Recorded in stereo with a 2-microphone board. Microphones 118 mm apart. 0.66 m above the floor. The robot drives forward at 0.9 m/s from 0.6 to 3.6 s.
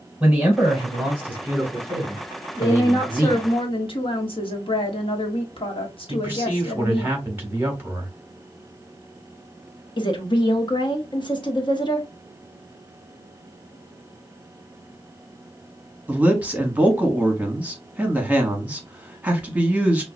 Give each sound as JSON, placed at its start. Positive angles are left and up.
{"t": 0.2, "sound": "a man speaking", "side_deg": -5, "distance_m": 3.5}
{"t": 2.6, "sound": "a woman speaking", "side_deg": 35, "distance_m": 1.8}
{"t": 6.1, "sound": "a man speaking", "side_deg": -20, "distance_m": 1.8}
{"t": 10.0, "sound": "a woman speaking", "side_deg": 45, "distance_m": 1.0}
{"t": 16.1, "sound": "a man speaking", "side_deg": -15, "distance_m": 1.2}